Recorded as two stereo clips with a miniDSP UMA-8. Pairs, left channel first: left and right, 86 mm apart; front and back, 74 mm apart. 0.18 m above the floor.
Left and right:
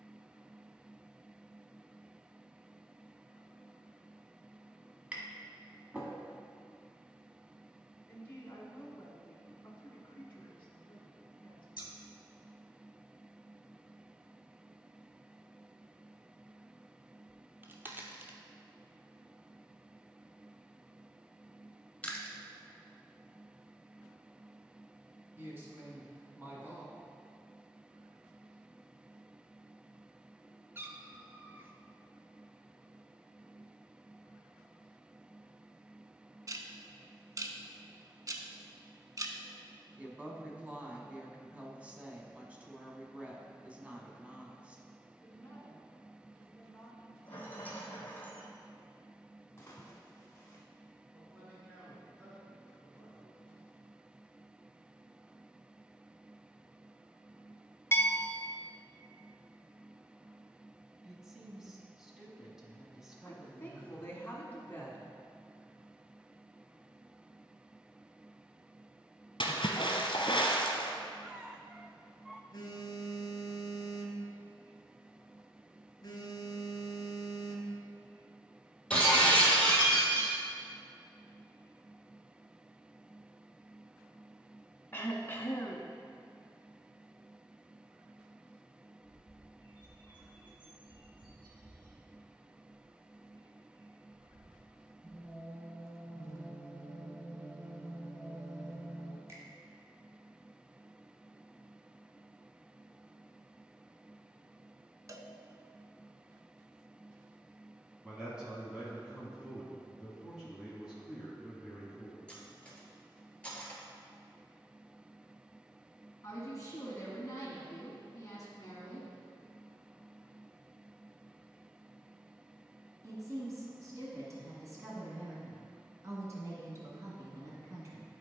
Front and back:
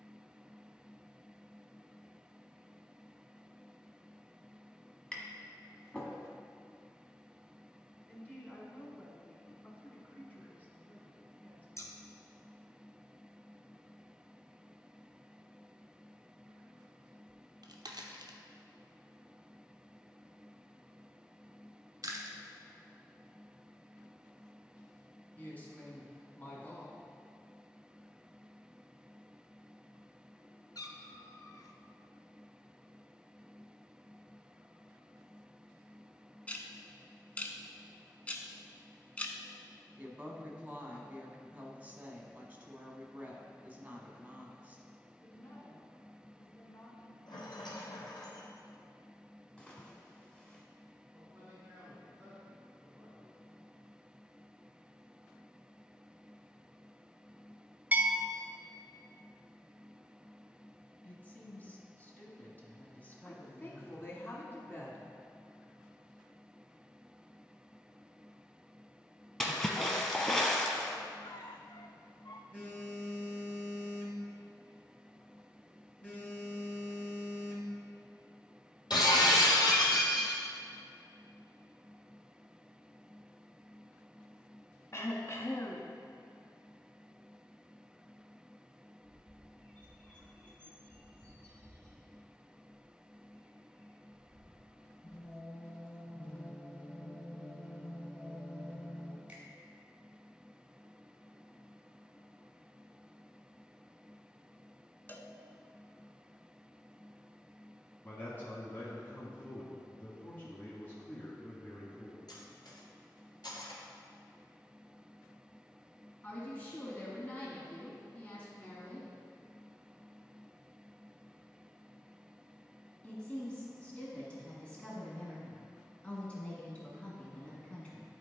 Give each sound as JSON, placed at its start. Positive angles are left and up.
{"t": 5.1, "sound": "tapping", "azimuth_deg": -50, "distance_m": 1.4}
{"t": 8.1, "sound": "a woman speaking", "azimuth_deg": 50, "distance_m": 1.2}
{"t": 11.8, "sound": "scissors", "azimuth_deg": 50, "distance_m": 1.1}
{"t": 17.3, "sound": "a crack", "azimuth_deg": -155, "distance_m": 0.8}
{"t": 22.0, "sound": "chewing", "azimuth_deg": 165, "distance_m": 1.0}
{"t": 25.4, "sound": "a man speaking", "azimuth_deg": -50, "distance_m": 1.7}
{"t": 30.8, "sound": "a cat meowing", "azimuth_deg": -30, "distance_m": 0.6}
{"t": 36.5, "sound": "ticking", "azimuth_deg": -65, "distance_m": 0.6}
{"t": 40.0, "sound": "a woman speaking", "azimuth_deg": -140, "distance_m": 1.0}
{"t": 45.2, "sound": "a woman speaking", "azimuth_deg": 35, "distance_m": 1.3}
{"t": 47.3, "sound": "a rattle", "azimuth_deg": 20, "distance_m": 1.7}
{"t": 49.6, "sound": "a splash", "azimuth_deg": 65, "distance_m": 1.1}
{"t": 51.1, "sound": "a man speaking", "azimuth_deg": -130, "distance_m": 1.7}
{"t": 57.9, "sound": "a bell", "azimuth_deg": 130, "distance_m": 0.5}
{"t": 61.0, "sound": "a woman speaking", "azimuth_deg": -15, "distance_m": 1.1}
{"t": 63.2, "sound": "a woman speaking", "azimuth_deg": 40, "distance_m": 1.2}
{"t": 69.4, "sound": "a splash", "azimuth_deg": 80, "distance_m": 1.0}
{"t": 71.2, "sound": "a squeak", "azimuth_deg": -10, "distance_m": 0.6}
{"t": 72.5, "sound": "a phone buzzing", "azimuth_deg": 60, "distance_m": 1.1}
{"t": 78.9, "sound": "breaking glass", "azimuth_deg": 10, "distance_m": 2.5}
{"t": 84.9, "sound": "throat clearing", "azimuth_deg": 35, "distance_m": 0.7}
{"t": 89.0, "sound": "a bird", "azimuth_deg": -75, "distance_m": 2.0}
{"t": 95.0, "sound": "singing", "azimuth_deg": -65, "distance_m": 1.0}
{"t": 99.3, "sound": "a finger snap", "azimuth_deg": -120, "distance_m": 1.5}
{"t": 105.1, "sound": "a cowbell", "azimuth_deg": -55, "distance_m": 0.6}
{"t": 108.0, "sound": "a man speaking", "azimuth_deg": -20, "distance_m": 1.8}
{"t": 112.3, "sound": "cutlery clinking", "azimuth_deg": 15, "distance_m": 1.7}
{"t": 116.2, "sound": "a woman speaking", "azimuth_deg": 55, "distance_m": 2.5}
{"t": 123.0, "sound": "a woman speaking", "azimuth_deg": -65, "distance_m": 1.8}